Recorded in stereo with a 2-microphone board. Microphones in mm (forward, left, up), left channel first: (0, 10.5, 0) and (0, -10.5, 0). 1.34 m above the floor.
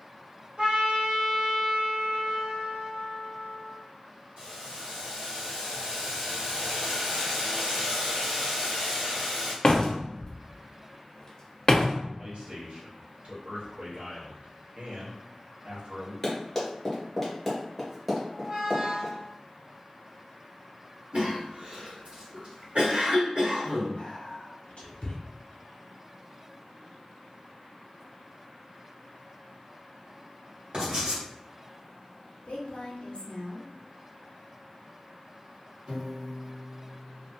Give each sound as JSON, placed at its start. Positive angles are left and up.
{"t": 0.6, "sound": "a trumpet", "side_deg": -70, "distance_m": 1.6}
{"t": 4.4, "sound": "boiling", "side_deg": -55, "distance_m": 1.8}
{"t": 9.6, "sound": "a door slam", "side_deg": 35, "distance_m": 0.6}
{"t": 12.2, "sound": "a man speaking", "side_deg": -65, "distance_m": 1.0}
{"t": 16.2, "sound": "running footsteps", "side_deg": 20, "distance_m": 1.4}
{"t": 18.3, "sound": "a squeak", "side_deg": -65, "distance_m": 1.8}
{"t": 21.1, "sound": "a cough", "side_deg": -75, "distance_m": 1.7}
{"t": 24.0, "sound": "whispering", "side_deg": 65, "distance_m": 1.2}
{"t": 30.7, "sound": "writing", "side_deg": -50, "distance_m": 1.6}
{"t": 32.5, "sound": "a woman speaking", "side_deg": 70, "distance_m": 0.7}
{"t": 35.9, "sound": "a piano", "side_deg": -60, "distance_m": 1.7}